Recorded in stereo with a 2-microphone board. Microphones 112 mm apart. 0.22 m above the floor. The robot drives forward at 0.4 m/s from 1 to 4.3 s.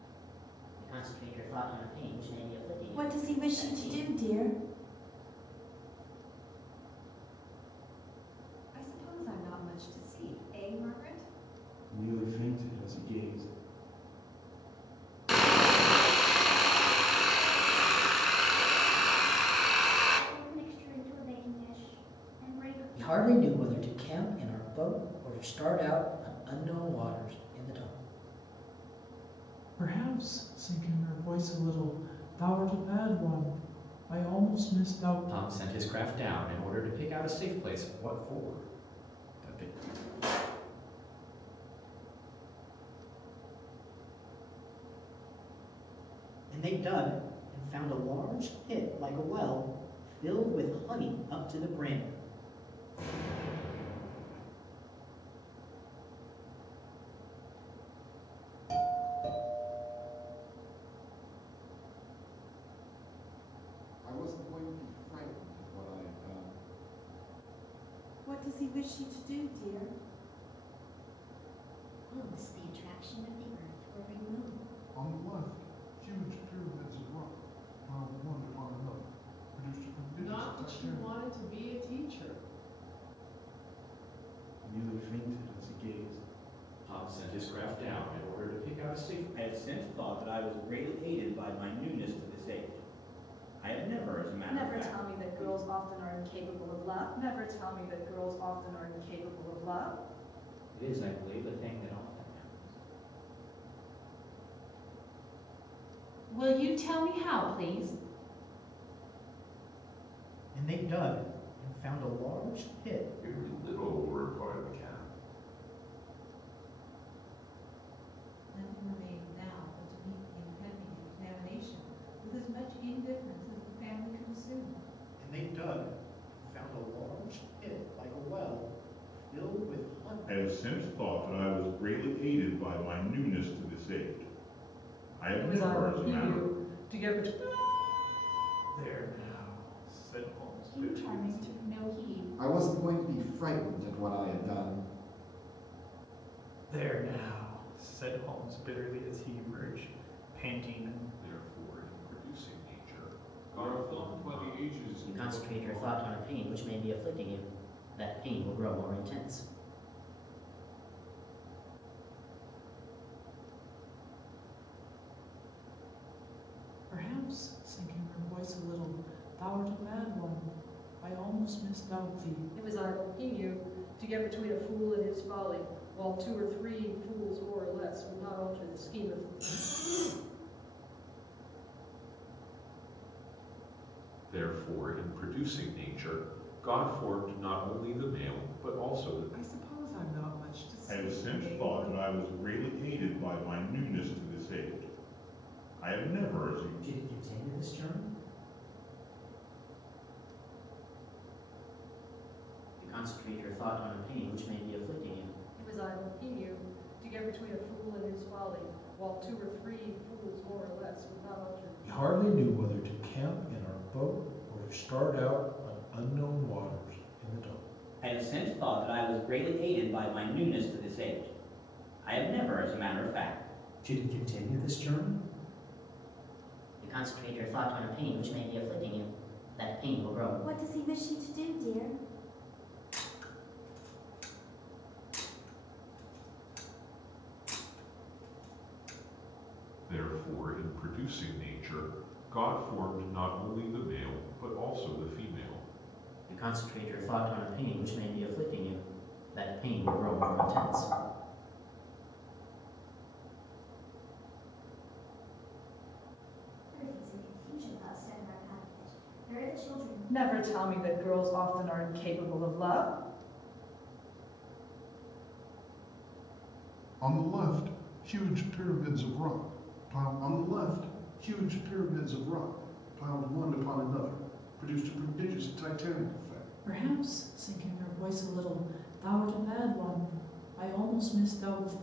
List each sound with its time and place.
0.8 s a man speaking: 45° right (ahead or behind), 1.8 m; by 4.0 s 35° right (ahead or behind), 2 m
3.0 s a woman speaking: 10° right (ahead or behind), 1.3 m
8.7 s a woman speaking: 10° left (ahead or behind), 1.0 m
11.9 s a man speaking: 45° right (ahead or behind), 2 m
15.3 s sawing: centre (ahead or behind), 0.5 m
20.3 s a woman speaking: 30° right (ahead or behind), 1.6 m
23.0 s a man speaking: 5° right (ahead or behind), 1.5 m
29.8 s a woman speaking: 30° left (ahead or behind), 1.3 m
35.3 s a man speaking: 30° right (ahead or behind), 1.0 m
38.0 s a man speaking: 10° right (ahead or behind), 1.0 m
39.8 s a drawer: 35° right (ahead or behind), 0.9 m
46.5 s a man speaking: 30° right (ahead or behind), 1.4 m
53.0 s an explosion: 20° left (ahead or behind), 2.0 m
58.7 s a doorbell: 35° right (ahead or behind), 1.9 m
64.0 s a man speaking: 10° left (ahead or behind), 2 m
68.3 s a woman speaking: 15° left (ahead or behind), 1.3 m
72.1 s a woman speaking: 5° left (ahead or behind), 1.2 m
75.0 s a man speaking: 30° left (ahead or behind), 1.1 m
80.2 s a woman speaking: 60° left (ahead or behind), 2.0 m
84.6 s a man speaking: 25° right (ahead or behind), 1.7 m
86.8 s a man speaking: 50° right (ahead or behind), 1.6 m
89.3 s a man speaking: 35° right (ahead or behind), 2.0 m
94.5 s a woman speaking: 40° right (ahead or behind), 1.4 m
97.2 s a woman speaking: 25° left (ahead or behind), 1.3 m
100.7 s a man speaking: 30° left (ahead or behind), 2 m
106.3 s a woman speaking: 10° left (ahead or behind), 1.1 m
110.5 s a man speaking: 15° left (ahead or behind), 1.1 m
113.2 s a man speaking: 25° left (ahead or behind), 1.8 m
118.5 s a woman speaking: 30° left (ahead or behind), 1.8 m
125.2 s a man speaking: 10° left (ahead or behind), 1.7 m
130.3 s a man speaking: 20° left (ahead or behind), 1.4 m
135.4 s a woman speaking: 15° left (ahead or behind), 1.0 m
137.4 s a flute: 70° right (ahead or behind), 0.9 m
138.7 s a man speaking: 35° left (ahead or behind), 1.5 m
140.7 s a woman speaking: 25° right (ahead or behind), 1.8 m
142.4 s a man speaking: 40° right (ahead or behind), 2 m
146.7 s a man speaking: 20° right (ahead or behind), 1.0 m
151.2 s a man speaking: 35° left (ahead or behind), 1.8 m
153.5 s a man speaking: 40° right (ahead or behind), 2.0 m
155.1 s a man speaking: 5° right (ahead or behind), 1.5 m
166.9 s a woman speaking: 20° right (ahead or behind), 1.0 m
172.6 s a woman speaking: centre (ahead or behind), 1.5 m
179.4 s a zipper: 75° left (ahead or behind), 0.6 m
184.3 s a man speaking: 25° right (ahead or behind), 1.4 m
189.3 s a woman speaking: 15° right (ahead or behind), 1.0 m
190.9 s a man speaking: 30° left (ahead or behind), 1.2 m
196.8 s a man speaking: 40° right (ahead or behind), 2 m
202.8 s a man speaking: 35° left (ahead or behind), 1.7 m
205.6 s a woman speaking: 10° left (ahead or behind), 1.1 m
211.8 s a man speaking: 25° left (ahead or behind), 1.0 m
218.0 s a man speaking: 25° right (ahead or behind), 1.1 m
223.8 s a man speaking: 35° left (ahead or behind), 1.6 m
226.8 s a man speaking: 40° right (ahead or behind), 2 m
230.4 s a woman speaking: 20° left (ahead or behind), 1.4 m
232.9 s a camera shutter: 15° left (ahead or behind), 1.2 m
239.9 s a man speaking: 25° right (ahead or behind), 1.3 m
246.3 s a man speaking: 30° left (ahead or behind), 1.2 m
249.9 s knocking: 20° left (ahead or behind), 2 m
256.7 s a woman speaking: 50° right (ahead or behind), 2 m
260.1 s a woman speaking: 15° left (ahead or behind), 1.0 m
267.0 s a man speaking: centre (ahead or behind), 1.0 m
270.2 s a man speaking: 35° right (ahead or behind), 1.8 m
276.6 s a woman speaking: 45° right (ahead or behind), 2.0 m